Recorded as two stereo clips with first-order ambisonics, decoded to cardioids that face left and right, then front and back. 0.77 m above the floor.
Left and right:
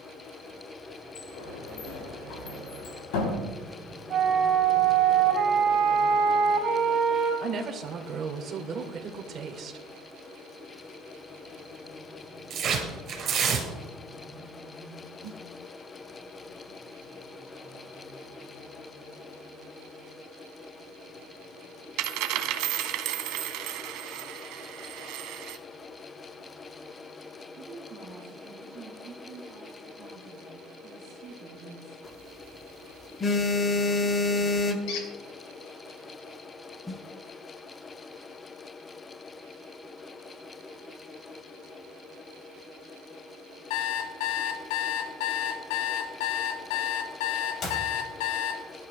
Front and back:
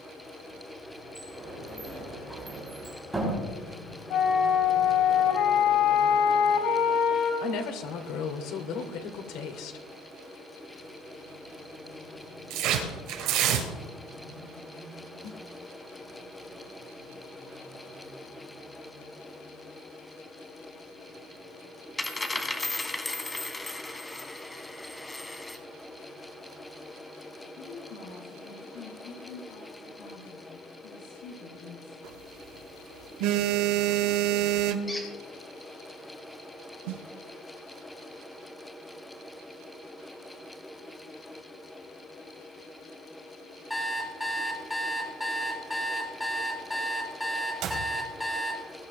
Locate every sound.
1.1 s a sliding door: 95° left, 6 m
4.1 s a flute: 35° right, 4 m
7.4 s a woman speaking: 30° right, 2 m
12.5 s tearing paper: 150° right, 3.5 m
15.2 s a snare drum: 45° right, 1.3 m
22.0 s a dropped coin: 80° right, 1.1 m
27.6 s a woman speaking: 25° right, 6 m
32.0 s a phone buzzing: 160° left, 1.2 m
34.9 s a squeak: 80° left, 2.5 m
36.9 s a snare drum: 170° left, 0.8 m
43.7 s an alarm clock: 90° left, 2 m
47.6 s a clap: 140° left, 3.5 m